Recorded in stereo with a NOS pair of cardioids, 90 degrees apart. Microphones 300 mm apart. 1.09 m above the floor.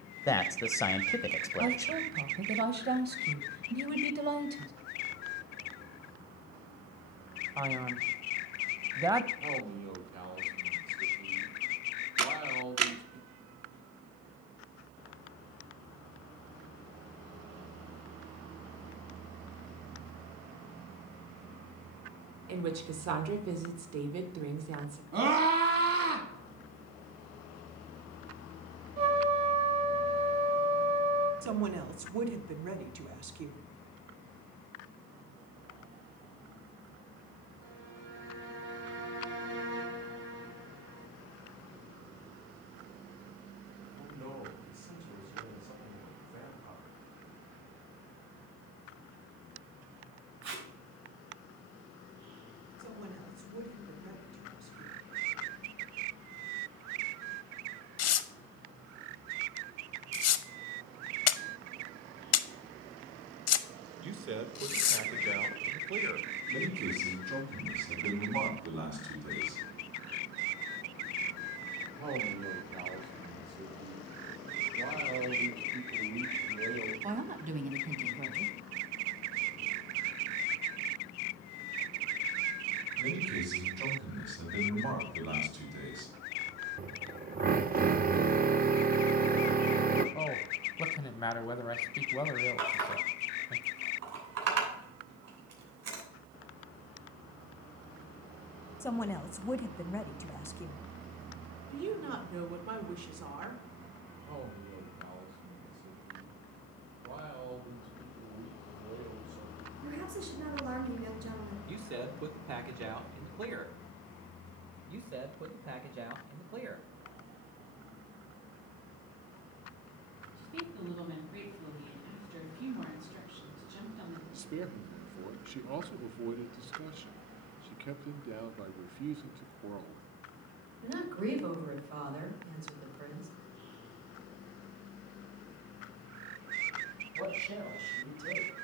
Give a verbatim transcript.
That's the scientific explanation. I told Parker that I should ask you, and he would be delighted. Ion, that... Oh, no, Why all these... In which Cassandra visits David during Zanzibar. Ah! Someone else would have been ready to ask you. Put the package out and clear. Many cases of drunkenness have been remarked the last two days. Oh, no, Why are these people reaching rail? Well, I'm not doing anything to hurt you. Many cases of drunkenness have been remarked the last two days. Oh, what can it matter whether I speak well or ill? Someone else would have been ready to ask you. Do you not know what my wishes are? Oh, no, Allison. Why all these people weep and wail so? Perhaps I should not alarm you, young gentlemen. You said put the package out in the clear. You said put the package out in the clear. Speak the little man gratefully, and after a few more instructions, jumped on the... Sparing him for it, she also avoided discussion. Kept him down by refusing to quarrel. Do not grieve over it, Father, answered the prince. What shall she take?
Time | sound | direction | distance
0.3 | a man speaking | 10° left | 0.5 m
1.6 | a woman speaking | 35° right | 0.9 m
7.6 | a man speaking | 10° right | 0.6 m
9.4 | a man speaking | 70° right | 1.6 m
12.2 | a camera shutter | 60° right | 0.7 m
22.5 | a woman speaking | 60° right | 1.1 m
25.1 | a scream | 55° right | 2 m
29.0 | a trumpet | 60° right | 1.8 m
31.4 | a woman speaking | 70° right | 1.0 m
37.6 | a violin | 40° right | 1.1 m
43.9 | a man speaking | 65° right | 2.5 m
50.4 | tape being pulled | 70° right | 4 m
52.8 | a woman speaking | 60° right | 3.5 m
58.0 | tearing paper | 55° left | 0.6 m
64.0 | a man speaking | 45° right | 0.8 m
66.5 | a man speaking | 65° right | 3.5 m
72.0 | a man speaking | 65° right | 1.5 m
77.0 | a woman speaking | 25° right | 0.9 m
83.0 | a man speaking | 70° right | 3.5 m
86.8 | a drill | 30° right | 0.5 m
90.2 | a man speaking | 15° left | 0.5 m
92.6 | a running tap | 60° right | 3 m
98.8 | a woman speaking | 10° left | 0.6 m
101.7 | a woman speaking | 65° right | 1.4 m
104.2 | a man speaking | 55° right | 1.2 m
109.8 | a woman speaking | 55° right | 3 m
111.7 | a man speaking | 65° right | 1.0 m
114.9 | a man speaking | 35° right | 0.8 m
120.4 | a woman speaking | 60° right | 2.5 m
124.3 | a man speaking | 70° right | 0.7 m
130.8 | a woman speaking | 70° right | 2.5 m
137.2 | a man speaking | 65° right | 3.5 m